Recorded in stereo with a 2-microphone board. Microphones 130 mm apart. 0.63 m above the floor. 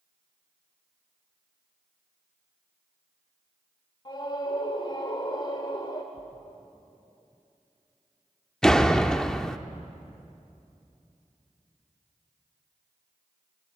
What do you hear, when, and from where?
4.0 s a scream: 35° left (ahead or behind), 1.7 m
6.1 s a splash: centre (ahead or behind), 1.5 m
8.6 s a door slam: 5° left (ahead or behind), 1.0 m